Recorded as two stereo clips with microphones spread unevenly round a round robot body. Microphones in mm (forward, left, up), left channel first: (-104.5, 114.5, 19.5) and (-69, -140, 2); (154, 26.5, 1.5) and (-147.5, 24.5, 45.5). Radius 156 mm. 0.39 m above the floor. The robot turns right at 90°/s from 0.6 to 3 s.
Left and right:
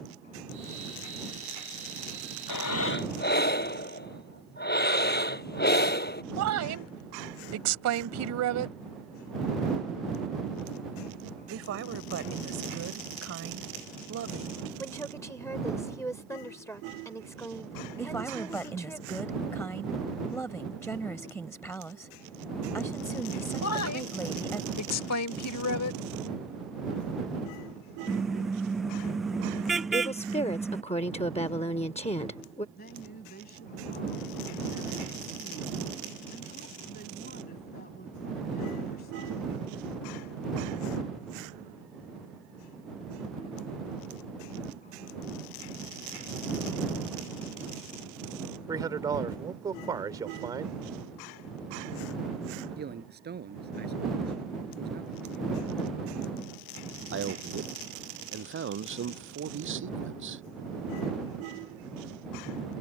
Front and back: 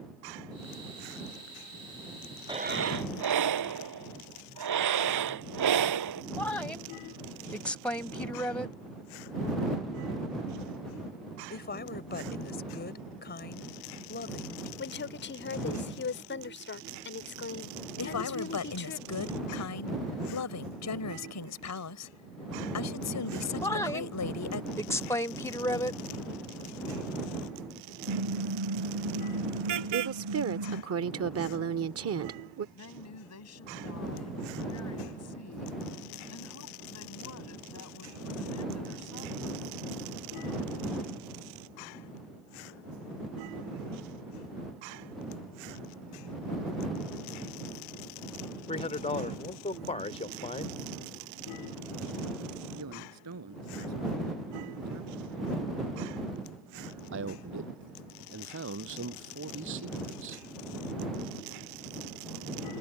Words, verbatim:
Climb! Exclaimed Peter Rabbit. If I were but in this good, kind, loving... When Chokichi heard this, he was thunderstruck and exclaimed, If I were but in this good, kind, loving, generous king's palace, I should soon be such Why? a great lady as... Exclaimed Peter Rabbit. Evil spirits, according to a Babylonian chant, were... three hundred dollars won't go far, as you'll find. Stealing stones. I opened it and found some forty secrets.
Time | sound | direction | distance
2.5 | breathing | 105° left | ?
6.4 | a woman speaking | 80° right | ?
11.5 | a woman speaking | 50° right | ?
14.8 | a woman speaking | 15° left | ?
18.0 | a woman speaking | 15° left | ?
23.6 | a woman speaking | 75° left | ?
28.1 | a car horn | 170° right | ?
29.9 | a woman speaking | 155° left | ?
32.8 | a woman speaking | 35° left | ?
48.7 | a man speaking | 25° right | ?
52.8 | a man speaking | 135° right | ?
57.1 | a man speaking | 125° right | ?